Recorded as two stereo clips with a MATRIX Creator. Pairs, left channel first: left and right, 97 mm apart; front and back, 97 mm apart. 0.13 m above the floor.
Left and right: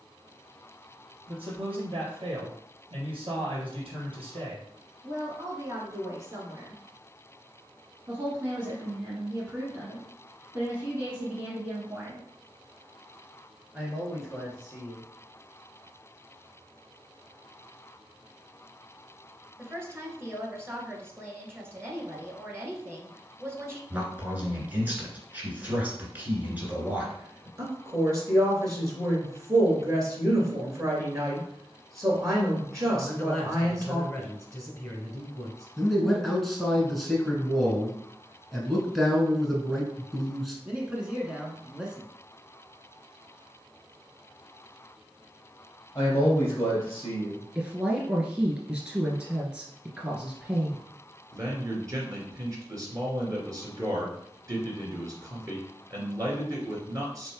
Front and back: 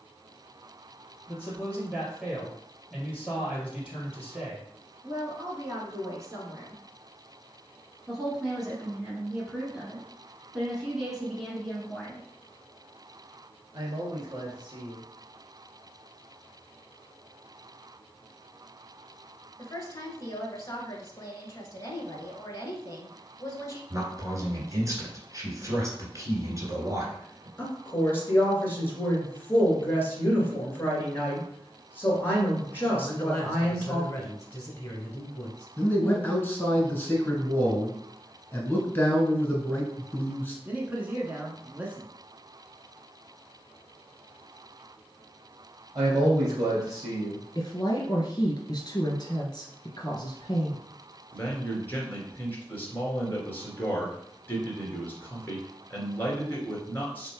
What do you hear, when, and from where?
1.3 s a man speaking: 85° right, 2.0 m
5.0 s a woman speaking: 135° right, 1.3 m
8.1 s a woman speaking: 100° right, 1.3 m
13.7 s a man speaking: 175° right, 1.8 m
19.6 s a woman speaking: 35° right, 1.4 m
23.9 s a man speaking: 150° right, 1.7 m
27.6 s a woman speaking: 55° right, 2 m
33.0 s a man speaking: 25° left, 1.1 m
35.8 s a man speaking: 5° left, 1.3 m
40.6 s a man speaking: 145° right, 1.0 m
46.0 s a man speaking: 135° left, 2.5 m
47.5 s a woman speaking: 20° right, 1.9 m
51.3 s a man speaking: 60° right, 1.8 m